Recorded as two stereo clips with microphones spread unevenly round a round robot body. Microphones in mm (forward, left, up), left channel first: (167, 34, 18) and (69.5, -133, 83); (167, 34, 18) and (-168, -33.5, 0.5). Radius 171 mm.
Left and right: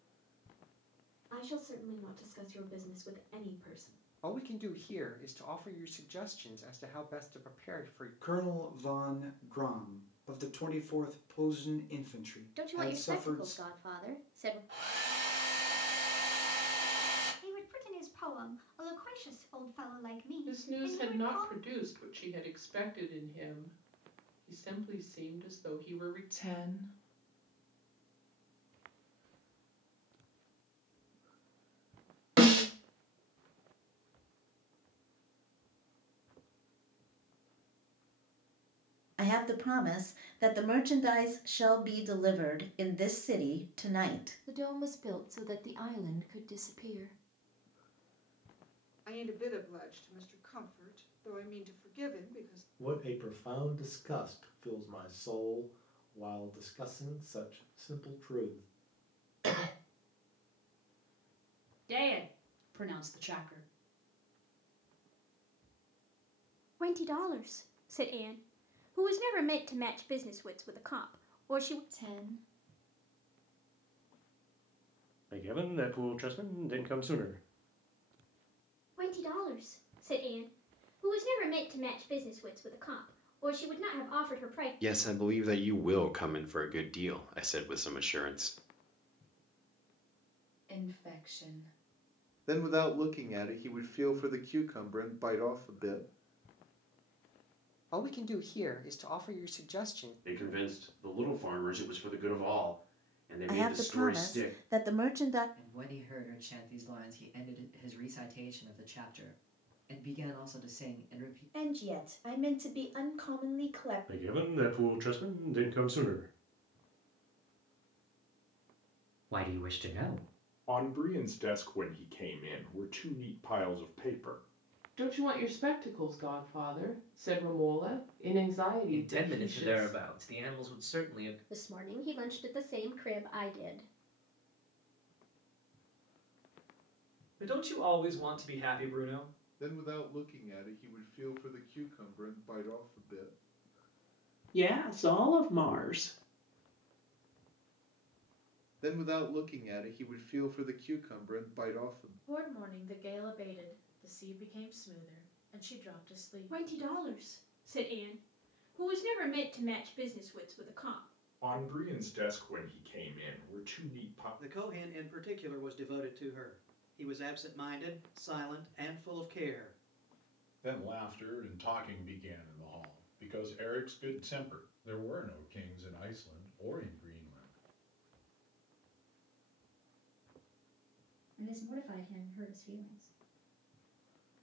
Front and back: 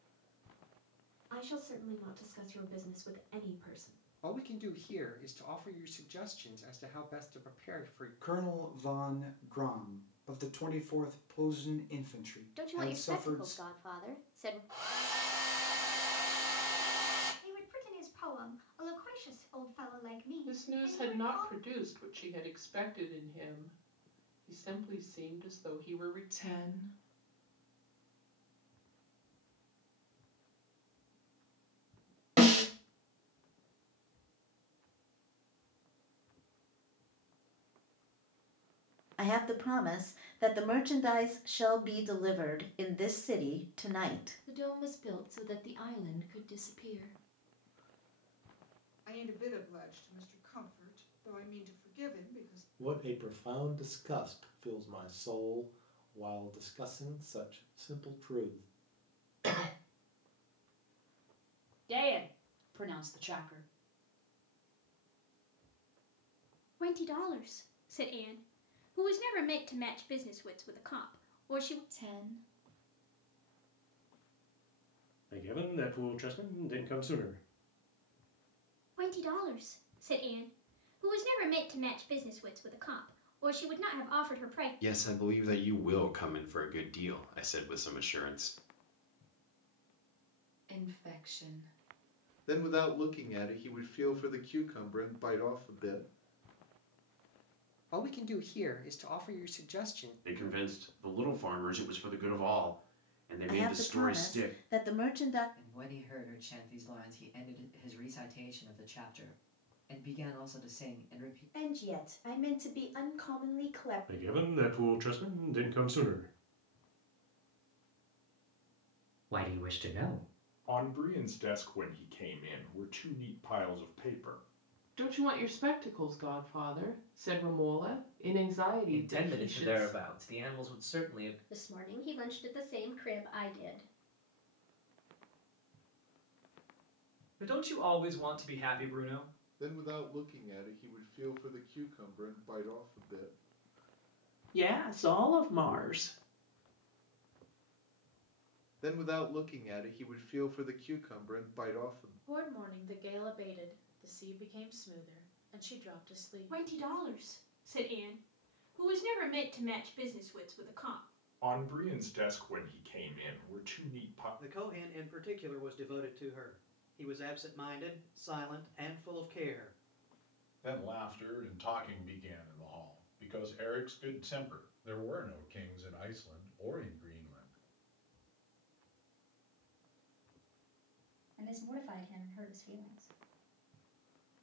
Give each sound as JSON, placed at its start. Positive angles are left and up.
{"t": 1.3, "sound": "a woman speaking", "azimuth_deg": 165, "distance_m": 1.7}
{"t": 4.2, "sound": "a man speaking", "azimuth_deg": 55, "distance_m": 0.9}
{"t": 8.2, "sound": "a man speaking", "azimuth_deg": 70, "distance_m": 1.3}
{"t": 12.6, "sound": "a woman speaking", "azimuth_deg": -80, "distance_m": 0.9}
{"t": 14.7, "sound": "a hair dryer", "azimuth_deg": -90, "distance_m": 2.5}
{"t": 17.4, "sound": "a woman speaking", "azimuth_deg": -15, "distance_m": 2.5}
{"t": 20.5, "sound": "a woman speaking", "azimuth_deg": -90, "distance_m": 3.0}
{"t": 26.3, "sound": "a woman speaking", "azimuth_deg": 50, "distance_m": 1.2}
{"t": 32.4, "sound": "a snare drum", "azimuth_deg": -100, "distance_m": 1.6}
{"t": 39.2, "sound": "a woman speaking", "azimuth_deg": -90, "distance_m": 1.1}
{"t": 44.5, "sound": "a woman speaking", "azimuth_deg": -30, "distance_m": 1.0}
{"t": 49.1, "sound": "a woman speaking", "azimuth_deg": -10, "distance_m": 1.7}
{"t": 52.8, "sound": "a man speaking", "azimuth_deg": 125, "distance_m": 1.2}
{"t": 59.4, "sound": "a cough", "azimuth_deg": -120, "distance_m": 1.1}
{"t": 61.9, "sound": "a woman speaking", "azimuth_deg": -110, "distance_m": 1.3}
{"t": 66.8, "sound": "a woman speaking", "azimuth_deg": -20, "distance_m": 0.7}
{"t": 71.9, "sound": "a woman speaking", "azimuth_deg": 165, "distance_m": 0.7}
{"t": 75.3, "sound": "a man speaking", "azimuth_deg": 0, "distance_m": 0.9}
{"t": 79.0, "sound": "a woman speaking", "azimuth_deg": 145, "distance_m": 1.5}
{"t": 84.8, "sound": "a man speaking", "azimuth_deg": -20, "distance_m": 1.2}
{"t": 90.7, "sound": "a woman speaking", "azimuth_deg": 150, "distance_m": 1.7}
{"t": 92.5, "sound": "a man speaking", "azimuth_deg": -30, "distance_m": 1.1}
{"t": 97.9, "sound": "a man speaking", "azimuth_deg": 60, "distance_m": 0.8}
{"t": 100.2, "sound": "a man speaking", "azimuth_deg": 180, "distance_m": 1.6}
{"t": 103.5, "sound": "a woman speaking", "azimuth_deg": -20, "distance_m": 0.7}
{"t": 105.6, "sound": "a man speaking", "azimuth_deg": -70, "distance_m": 3.0}
{"t": 111.5, "sound": "a woman speaking", "azimuth_deg": -55, "distance_m": 2.5}
{"t": 114.1, "sound": "a man speaking", "azimuth_deg": -145, "distance_m": 1.2}
{"t": 119.3, "sound": "a man speaking", "azimuth_deg": -140, "distance_m": 1.2}
{"t": 120.7, "sound": "a man speaking", "azimuth_deg": 5, "distance_m": 1.3}
{"t": 125.0, "sound": "a woman speaking", "azimuth_deg": -155, "distance_m": 1.1}
{"t": 128.9, "sound": "a man speaking", "azimuth_deg": -85, "distance_m": 2.0}
{"t": 131.5, "sound": "a woman speaking", "azimuth_deg": -25, "distance_m": 1.1}
{"t": 137.4, "sound": "a man speaking", "azimuth_deg": -130, "distance_m": 1.9}
{"t": 139.6, "sound": "a man speaking", "azimuth_deg": 120, "distance_m": 1.0}
{"t": 144.5, "sound": "a woman speaking", "azimuth_deg": 30, "distance_m": 1.1}
{"t": 148.8, "sound": "a man speaking", "azimuth_deg": -80, "distance_m": 1.0}
{"t": 152.3, "sound": "a woman speaking", "azimuth_deg": 120, "distance_m": 1.5}
{"t": 156.5, "sound": "a woman speaking", "azimuth_deg": -165, "distance_m": 1.8}
{"t": 161.4, "sound": "a man speaking", "azimuth_deg": -160, "distance_m": 1.8}
{"t": 164.4, "sound": "a man speaking", "azimuth_deg": -85, "distance_m": 1.1}
{"t": 170.6, "sound": "a man speaking", "azimuth_deg": -80, "distance_m": 3.0}
{"t": 174.8, "sound": "a man speaking", "azimuth_deg": 105, "distance_m": 1.9}
{"t": 181.4, "sound": "a woman speaking", "azimuth_deg": -150, "distance_m": 2.5}